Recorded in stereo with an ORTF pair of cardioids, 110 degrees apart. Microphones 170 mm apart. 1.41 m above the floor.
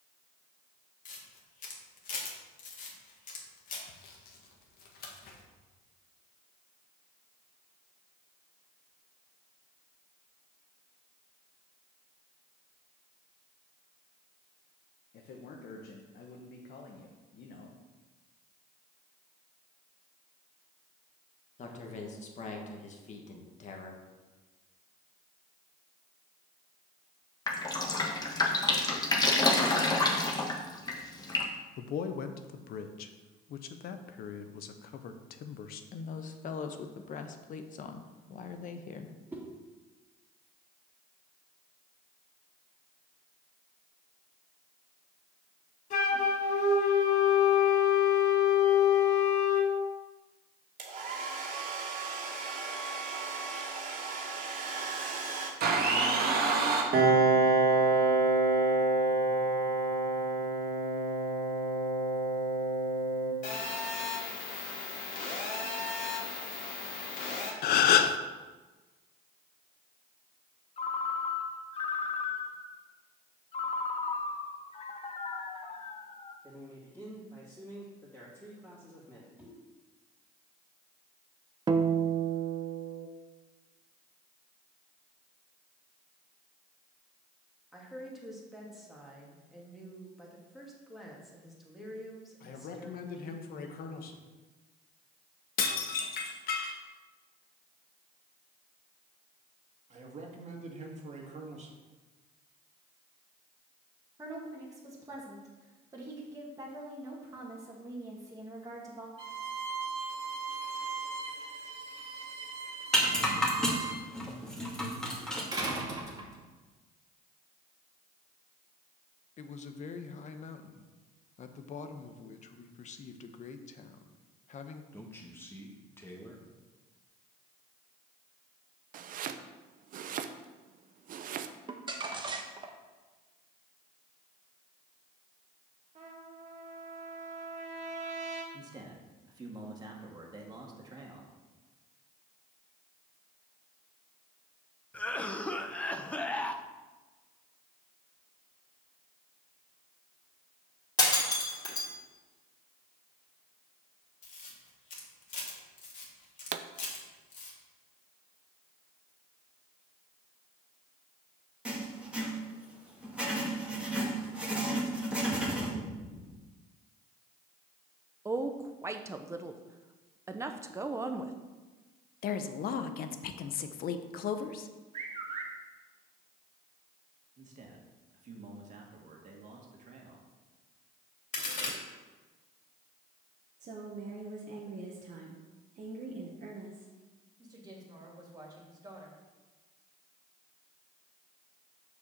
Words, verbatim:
If it weren't urgent, I wouldn't be calling you, you know. Doctor Vince sprang to his feet in terror. The boy went to the bridge, which at that period was a covered timber. And those fellows with the brass plates on, why are they here? Then we may begin by assuming that there are three classes of men. I hurried to his bedside and knew by the first glance of his deliriums. I have recommended him for a colonelcy. I have recommended him for a colonelcy. Colonel Quinix was pleasant, but he could give Beverly no promise of leniency in regard to Ball. It was a very high mountain, at the bottom of which we perceived a great town, having... Don't you see, Taylor? Instead, a few moments afterward, they lost the trail. Oh, quite a little. Enough to go on with. There is a law against picking six leaf clovers. Instead, a few moments afterward, they lost the trail. So Mary was angry this time. Angry in earnest. Mister Dinsmore was watching his daughter.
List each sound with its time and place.
1.1 s a camera shutter: 55° left, 2 m
3.9 s sawing: 60° left, 1.7 m
15.1 s a man speaking: 65° left, 1.1 m
21.6 s a man speaking: 45° left, 1.6 m
27.5 s dripping: 25° left, 1.4 m
31.8 s a man speaking: 70° left, 0.9 m
35.9 s a woman speaking: 50° left, 0.9 m
39.3 s a whoosh: 10° right, 1.7 m
45.9 s a flute: 60° left, 3.5 m
50.8 s a hair dryer: 55° right, 2 m
55.6 s a blender: 70° right, 1.5 m
56.9 s a piano: 65° right, 1.4 m
63.4 s a phone buzzing: 55° left, 2.5 m
67.6 s a gasp: 65° left, 0.6 m
70.8 s a ringtone: 40° left, 1.0 m
76.4 s a man speaking: 15° left, 2.5 m
79.4 s a whoosh: 5° right, 3.5 m
81.7 s a guitar: 25° right, 0.7 m
87.7 s a woman speaking: straight ahead, 2.5 m
92.4 s a man speaking: 60° left, 1.3 m
95.6 s dishes clattering: 65° left, 1.2 m
99.9 s a man speaking: 40° right, 1.9 m
104.2 s a woman speaking: 20° right, 1.9 m
109.2 s a violin: 35° right, 1.6 m
112.9 s a rattle: 5° left, 2 m
115.5 s a door slam: 20° right, 2.5 m
119.4 s a man speaking: 45° left, 0.9 m
124.9 s a man speaking: 15° left, 1.7 m
128.9 s chopping: 55° right, 0.6 m
131.7 s crumpling: 30° right, 1.0 m
135.9 s a trumpet: 40° right, 1.5 m
138.5 s a man speaking: 25° right, 1.9 m
144.9 s a cough: 10° left, 0.7 m
151.0 s breaking glass: 25° left, 2.5 m
154.2 s a camera shutter: 50° left, 2.5 m
156.5 s a pop: 45° right, 0.6 m
161.7 s writing: 5° right, 2 m
165.3 s an explosion: 10° left, 2.0 m
168.2 s a woman speaking: 15° right, 0.8 m
172.2 s a woman speaking: 60° left, 0.8 m
174.9 s a bird: 40° right, 2 m
177.4 s a man speaking: 45° right, 2.0 m
181.3 s a crack: 45° left, 3 m
183.6 s a woman speaking: 45° right, 1.4 m
187.4 s a woman speaking: 20° right, 3 m